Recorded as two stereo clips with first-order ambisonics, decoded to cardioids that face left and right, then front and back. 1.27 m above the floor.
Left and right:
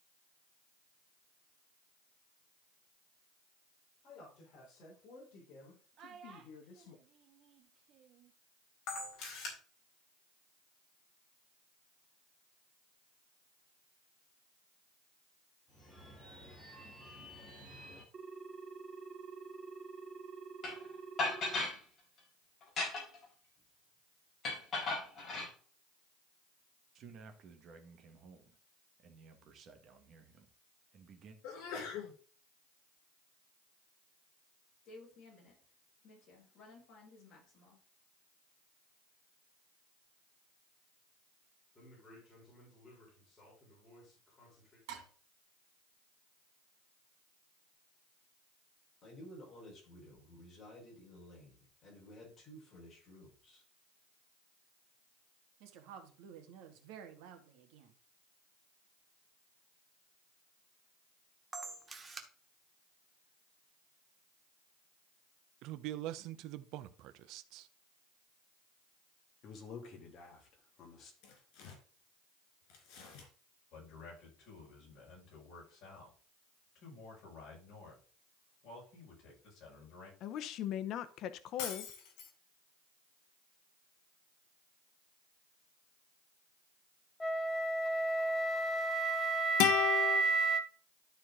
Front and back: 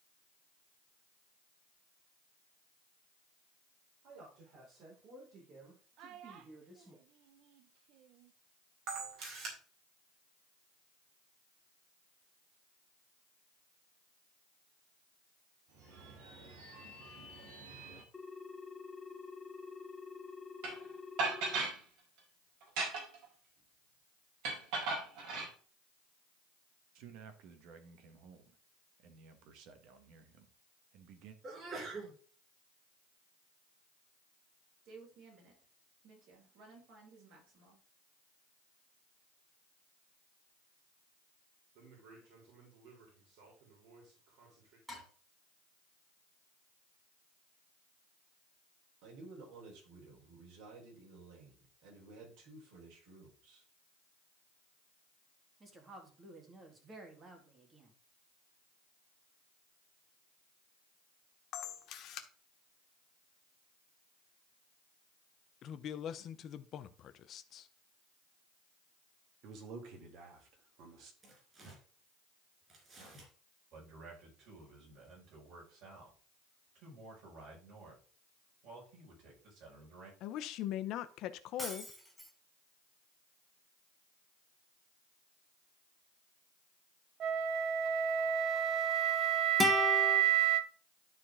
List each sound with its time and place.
4.0 s a man speaking: 140° left, 4 m; by 7.0 s 100° left, 1.5 m
6.0 s a child speaking: 145° right, 0.5 m
8.9 s a camera shutter: 135° left, 4 m
15.7 s a phone ringing: 170° left, 3 m
18.1 s a ringtone: 65° right, 0.6 m
20.6 s dishes clattering: 150° left, 4.5 m
26.9 s a man speaking: 145° right, 1.5 m
31.4 s a sneeze: 115° left, 5 m
34.9 s a woman speaking: 145° left, 6 m
41.8 s a man speaking: 165° left, 4 m
44.9 s dishes clattering: 90° right, 3 m
49.0 s a man speaking: 155° left, 4 m
55.6 s a woman speaking: 105° right, 2 m
61.5 s a camera shutter: 25° right, 1.0 m
65.6 s a man speaking: 55° right, 0.7 m
69.4 s a man speaking: 140° left, 3 m
71.2 s tearing paper: 110° left, 4.5 m
73.7 s a man speaking: 135° left, 6 m
80.2 s a woman speaking: 45° left, 0.7 m
81.6 s breaking glass: 95° left, 2.5 m
87.2 s a flute: 165° left, 0.9 m
89.6 s a guitar: 85° left, 1.1 m